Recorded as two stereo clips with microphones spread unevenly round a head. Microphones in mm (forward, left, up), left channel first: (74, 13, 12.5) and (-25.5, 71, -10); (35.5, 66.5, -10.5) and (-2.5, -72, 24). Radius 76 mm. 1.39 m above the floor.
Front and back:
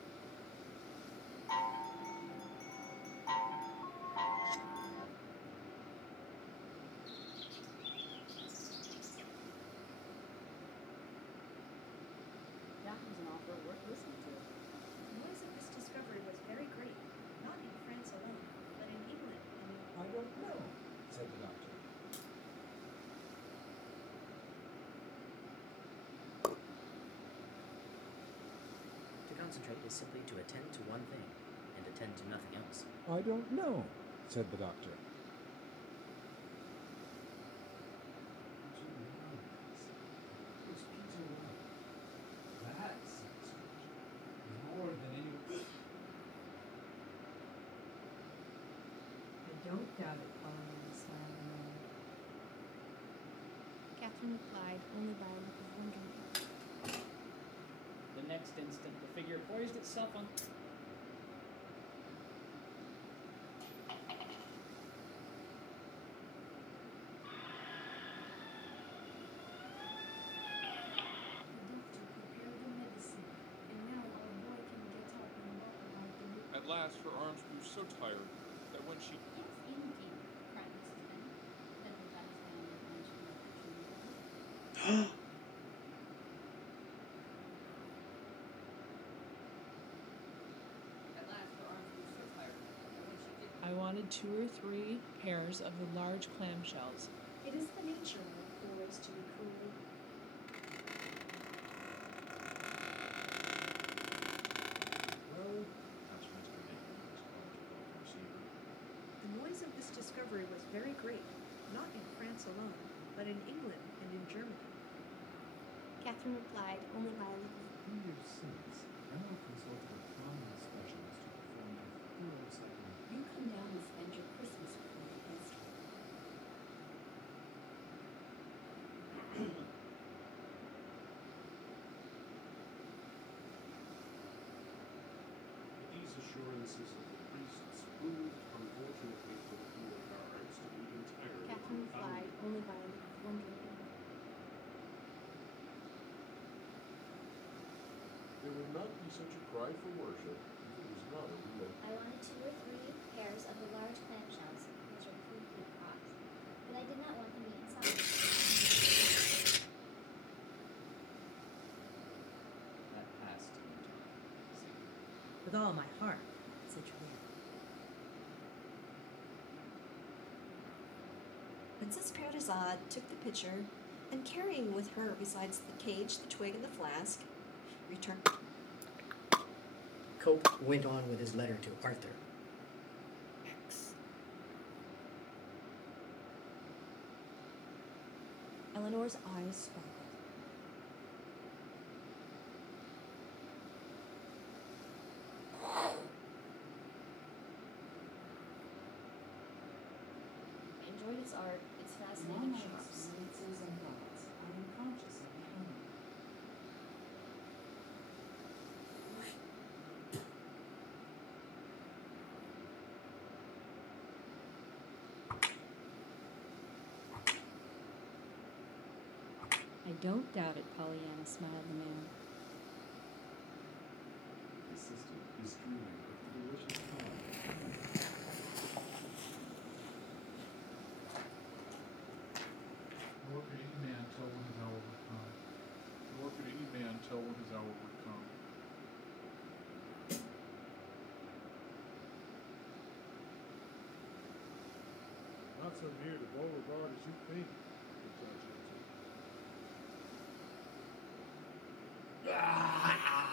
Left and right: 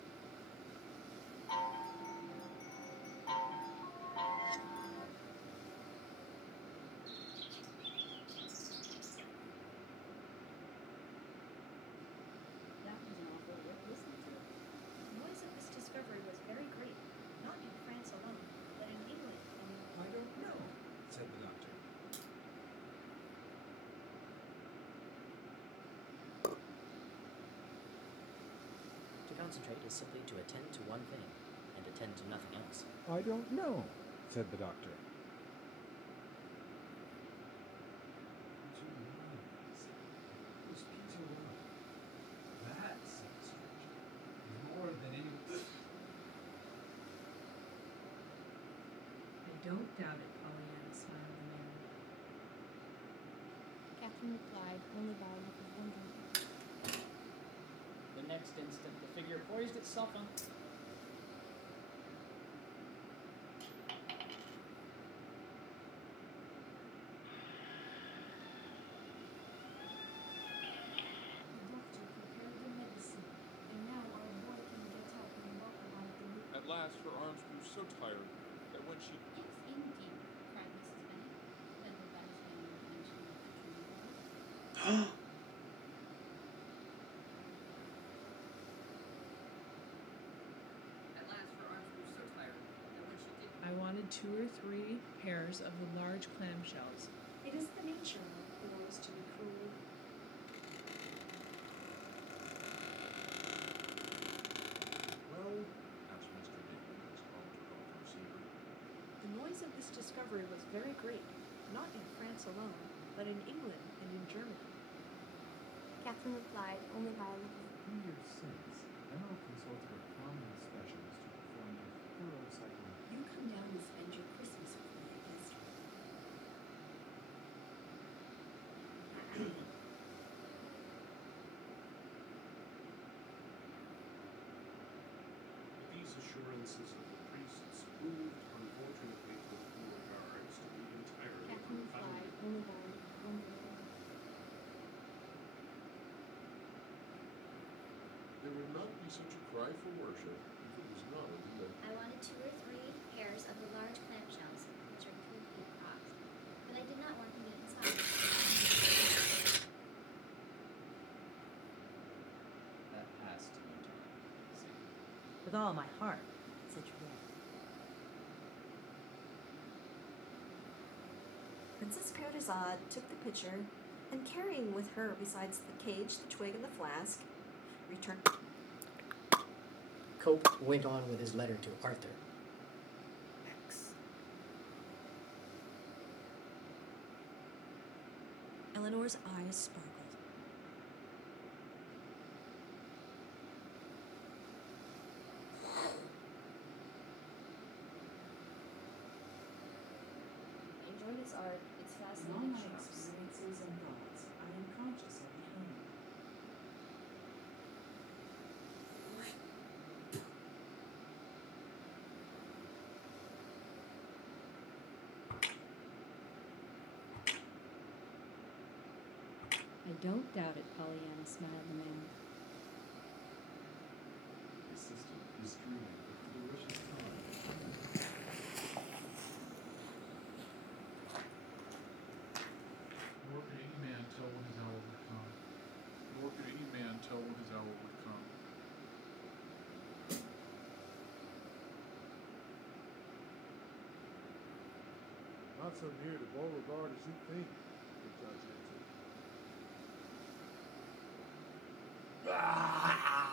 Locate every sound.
1.5 s a chime: 10° left, 2 m
7.1 s a bird: 70° right, 5.5 m
12.8 s a woman speaking: 25° left, 1.8 m
15.0 s a woman speaking: 60° right, 3.5 m
19.9 s a man speaking: 105° right, 4 m
22.1 s a crack: 70° right, 8.5 m
26.4 s a pop: 55° left, 1.8 m
29.3 s a man speaking: 50° right, 1.8 m
33.1 s a man speaking: 140° left, 0.5 m
38.6 s a man speaking: 100° right, 9 m
45.5 s a sneeze: 105° right, 9.5 m
49.5 s a woman speaking: 100° right, 5 m
54.0 s a woman speaking: 135° left, 0.7 m
56.3 s a door slam: 115° right, 2 m
58.1 s a man speaking: 170° right, 2.5 m
60.4 s keys jangling: straight ahead, 3.5 m
63.6 s a dropped coin: 95° right, 3 m
67.2 s a squeak: 40° left, 1.1 m
71.5 s a woman speaking: 50° right, 6.5 m
76.5 s a man speaking: 125° left, 1.1 m
79.3 s a woman speaking: 60° right, 8 m
84.7 s a gasp: 50° right, 2.5 m
91.1 s a man speaking: 100° right, 7.5 m
93.6 s a woman speaking: 115° left, 1.1 m
97.4 s a woman speaking: 70° right, 4.5 m
100.5 s a squeak: 30° left, 1.1 m
105.3 s a man speaking: 35° right, 3 m
109.2 s a woman speaking: 45° right, 1.9 m
116.0 s a woman speaking: straight ahead, 2.5 m
117.8 s a man speaking: 160° left, 1.9 m
123.1 s a woman speaking: 105° right, 8 m
129.1 s a cough: 95° right, 8.5 m
135.8 s a man speaking: 90° right, 9.5 m
141.4 s a woman speaking: 30° left, 2 m
148.4 s a man speaking: 110° right, 4 m
151.8 s a woman speaking: 140° right, 3.5 m
157.8 s tearing paper: 25° right, 1.7 m
162.9 s a man speaking: 60° right, 6 m
165.5 s a woman speaking: 170° left, 1.0 m
171.8 s a woman speaking: 5° right, 2.5 m
178.2 s a pop: 115° right, 0.6 m
180.2 s a man speaking: 40° right, 2 m
183.4 s whispering: straight ahead, 1.2 m
188.7 s a woman speaking: 125° right, 0.9 m
195.5 s a whoosh: 75° left, 0.9 m
200.8 s a woman speaking: 10° left, 2 m
202.2 s a woman speaking: 150° right, 2.5 m
208.8 s throat clearing: 80° right, 7 m
215.3 s a crack: 30° left, 3 m
219.8 s a woman speaking: 120° left, 1.0 m
224.7 s a man speaking: 65° right, 7.5 m
226.7 s footsteps: 50° left, 2 m; by 233.1 s 75° right, 5.5 m
233.2 s a man speaking: 115° right, 6.5 m
236.1 s a man speaking: 115° right, 1.7 m
240.1 s a snare drum: 45° right, 4 m
245.6 s a man speaking: 40° right, 0.9 m
252.2 s a scream: 30° right, 3.5 m